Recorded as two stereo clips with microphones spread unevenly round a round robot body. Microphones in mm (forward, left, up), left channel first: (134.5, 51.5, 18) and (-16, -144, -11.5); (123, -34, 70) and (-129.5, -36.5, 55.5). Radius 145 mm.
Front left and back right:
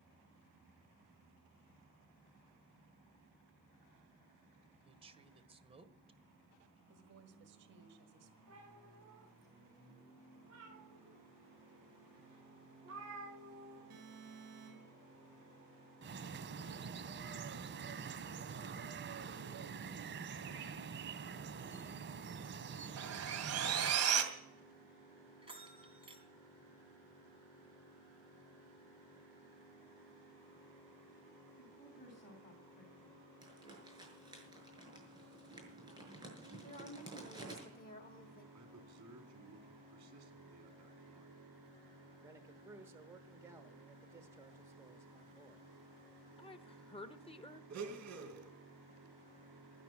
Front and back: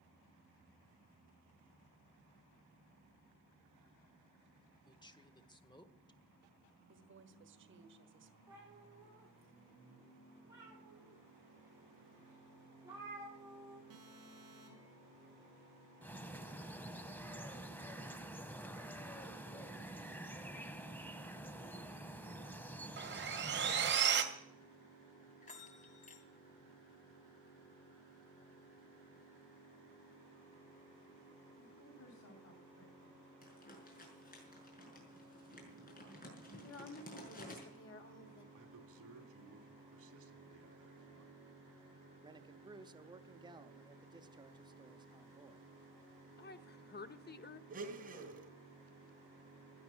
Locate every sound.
4.8 s a woman speaking: 70° right, 1.7 m
6.9 s a woman speaking: 155° right, 1.3 m
8.5 s a cat meowing: 100° right, 8.5 m
13.9 s an alarm: 155° right, 6.5 m
16.0 s a bird: 80° right, 1.0 m
23.0 s sawing: 140° right, 2 m
25.4 s a bell: 60° right, 2.5 m
31.6 s a woman speaking: 5° left, 3.5 m
33.4 s crumpling: 55° right, 6.5 m
36.6 s a woman speaking: 5° left, 1.8 m
38.5 s a man speaking: 150° right, 3 m
42.2 s a man speaking: 165° right, 1.0 m
46.4 s a woman speaking: 10° right, 0.9 m
47.7 s a blender: 125° right, 3 m